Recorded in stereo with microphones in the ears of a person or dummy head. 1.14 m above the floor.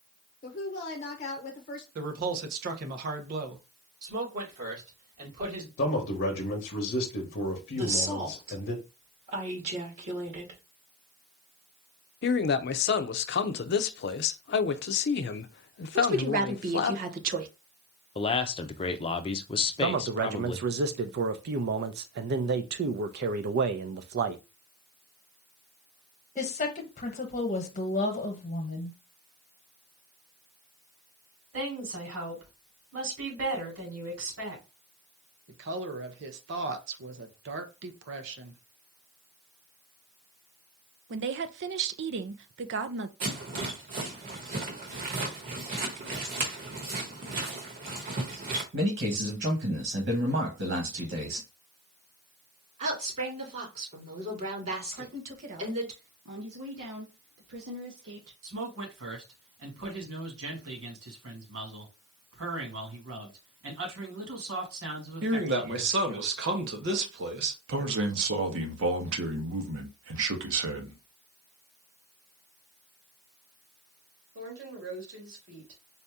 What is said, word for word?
So who will I knock out with the first? The repulse had struck him a hard blow. Smoke went first and put his... Some of the regiments resisted for a few moments, and then... I ejaculated. Hearing that my son was come to this place, I went to see him, and found him... Which would you rather be if you had the choice? The last of the great lobbies was space. Some of the regiments probably. resisted for a few moments, and then they too were carried away in the flight. His second principle was the love of woman. Things, I hope, must be better than you expect. The color of his thoughts was a dark depression. When they had finished eating, the godmother... Many cases of drunkenness have been remarked the last two days. Out sprang the fox from the little brown basket. Clinton took it out. And the... On his way down, the prisoner escaped. Smoke went first and put his nose gently against his friend's muzzle, purring while he rubbed, and uttering little soft sounds of affection. Hearing that my son was come to this place... Tarzan saw the involuntary movement and shook his head. Thornton rose to his feet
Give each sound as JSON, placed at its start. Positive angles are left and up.
{"t": 0.4, "sound": "a woman speaking", "side_deg": 40, "distance_m": 0.7}
{"t": 1.9, "sound": "a man speaking", "side_deg": -60, "distance_m": 1.0}
{"t": 4.0, "sound": "a man speaking", "side_deg": -50, "distance_m": 2.5}
{"t": 5.8, "sound": "a man speaking", "side_deg": 55, "distance_m": 1.0}
{"t": 7.8, "sound": "a woman speaking", "side_deg": -45, "distance_m": 2.5}
{"t": 12.2, "sound": "a man speaking", "side_deg": 60, "distance_m": 0.5}
{"t": 15.9, "sound": "a woman speaking", "side_deg": -50, "distance_m": 0.9}
{"t": 18.1, "sound": "a man speaking", "side_deg": 30, "distance_m": 0.5}
{"t": 19.8, "sound": "a man speaking", "side_deg": -60, "distance_m": 0.6}
{"t": 26.4, "sound": "a woman speaking", "side_deg": 40, "distance_m": 0.9}
{"t": 31.5, "sound": "a woman speaking", "side_deg": -80, "distance_m": 3.0}
{"t": 35.5, "sound": "a woman speaking", "side_deg": -65, "distance_m": 0.9}
{"t": 41.1, "sound": "a woman speaking", "side_deg": -60, "distance_m": 0.6}
{"t": 43.2, "sound": "a rattle", "side_deg": -40, "distance_m": 1.0}
{"t": 48.7, "sound": "a man speaking", "side_deg": -70, "distance_m": 1.6}
{"t": 52.8, "sound": "a woman speaking", "side_deg": -40, "distance_m": 3.0}
{"t": 54.9, "sound": "a woman speaking", "side_deg": -45, "distance_m": 1.3}
{"t": 56.2, "sound": "a woman speaking", "side_deg": -75, "distance_m": 1.2}
{"t": 58.4, "sound": "a man speaking", "side_deg": -75, "distance_m": 2.0}
{"t": 65.2, "sound": "a man speaking", "side_deg": -65, "distance_m": 1.3}
{"t": 67.7, "sound": "a man speaking", "side_deg": -80, "distance_m": 1.2}
{"t": 74.3, "sound": "a woman speaking", "side_deg": -80, "distance_m": 2.5}